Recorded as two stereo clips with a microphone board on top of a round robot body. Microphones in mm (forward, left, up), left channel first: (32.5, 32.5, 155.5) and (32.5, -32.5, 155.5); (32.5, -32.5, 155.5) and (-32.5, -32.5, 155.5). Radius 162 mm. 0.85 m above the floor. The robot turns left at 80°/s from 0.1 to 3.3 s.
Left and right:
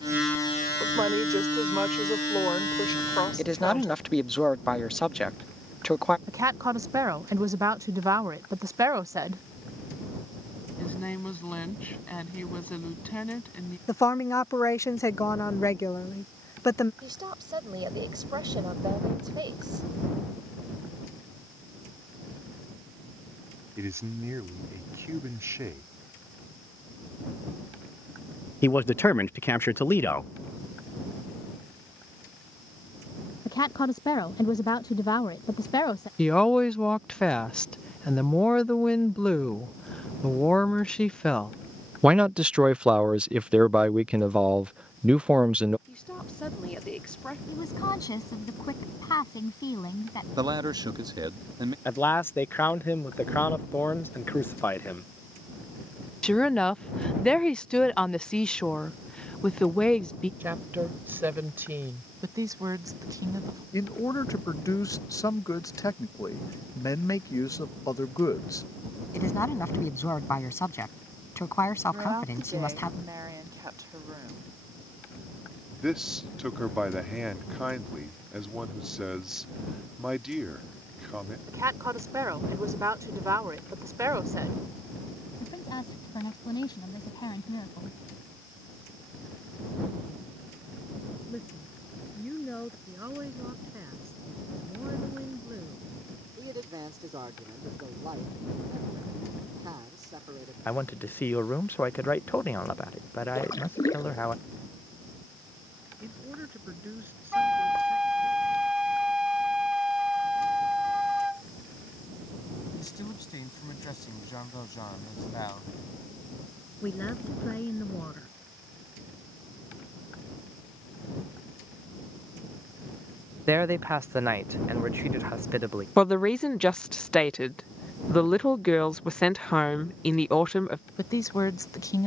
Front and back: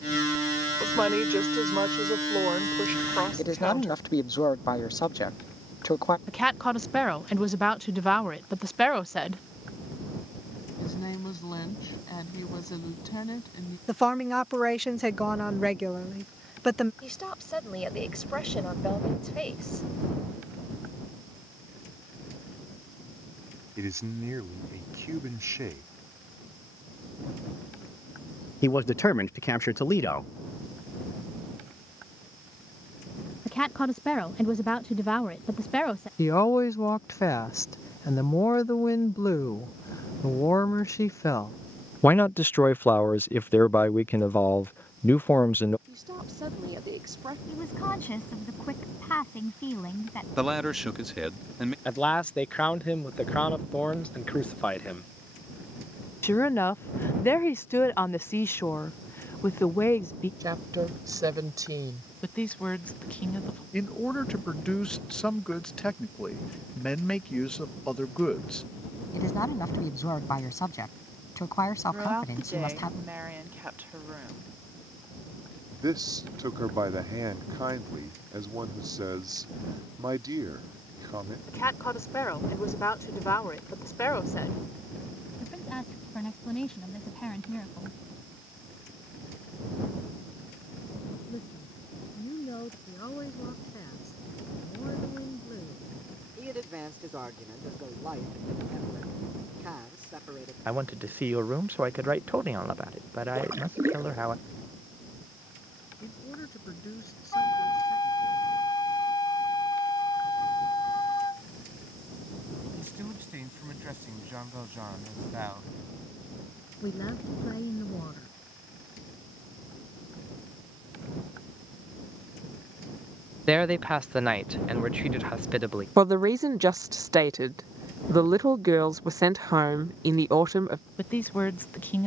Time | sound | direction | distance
0.8 | a woman speaking | 85° right | ?
3.4 | a man speaking | 5° left | ?
6.3 | a woman speaking | 90° right | ?
10.8 | a woman speaking | 20° left | ?
13.9 | a woman speaking | 90° left | ?
17.0 | a woman speaking | 80° right | ?
23.8 | a man speaking | 140° right | ?
28.6 | a man speaking | 35° left | ?
33.5 | a woman speaking | 75° left | ?
36.2 | a woman speaking | 15° left | ?
42.0 | a man speaking | 25° right | ?
45.9 | a woman speaking | 165° left | ?
47.5 | a woman speaking | 60° left | ?
50.4 | a man speaking | 95° right | ?
51.9 | a man speaking | 55° left | ?
56.2 | a woman speaking | 20° left | ?
60.4 | a woman speaking | 150° right | ?
62.2 | a woman speaking | 70° right | ?
63.7 | a man speaking | 75° left | ?
69.1 | a man speaking | 40° left | ?
71.9 | a woman speaking | 125° right | ?
75.7 | a man speaking | 175° right | ?
81.5 | a woman speaking | 50° right | ?
85.4 | a woman speaking | 80° left | ?
91.3 | a woman speaking | 15° left | ?
92.9 | a woman speaking | 35° right | ?
96.4 | a man speaking | 115° right | ?
100.7 | a man speaking | 135° left | ?
103.3 | a splash | 125° left | ?
106.0 | a man speaking | 35° right | ?
107.3 | a flute | 10° right | ?
112.8 | a man speaking | 120° left | ?
116.8 | a woman speaking | 30° left | ?
123.5 | a man speaking | 115° right | ?
126.0 | a woman speaking | 165° left | ?
131.0 | a woman speaking | 60° left | ?